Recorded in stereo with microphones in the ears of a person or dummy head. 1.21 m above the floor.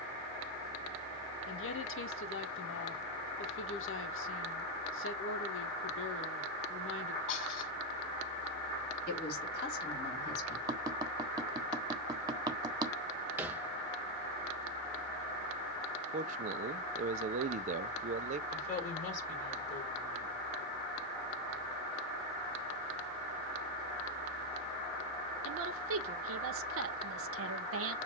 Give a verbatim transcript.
And yet it tasted like them all, the figures I have seen, set orderly for burial, reminded me. It was the custom among his people. Fortunately, there was a lady there who had lately felt we must be near the golden line. And what a figure he must cut in this tattered vamp.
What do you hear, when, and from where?
1.5 s a woman speaking: 60° left (ahead or behind), 0.9 m
7.3 s dishes clattering: 40° left (ahead or behind), 5 m
9.1 s a woman speaking: 60° left (ahead or behind), 3 m
10.7 s tapping: 20° right (ahead or behind), 1.2 m
13.4 s a thud: 10° right (ahead or behind), 0.7 m
16.1 s a man speaking: 40° right (ahead or behind), 0.6 m
18.5 s a woman speaking: 45° left (ahead or behind), 4 m
25.4 s a woman speaking: 65° right (ahead or behind), 0.7 m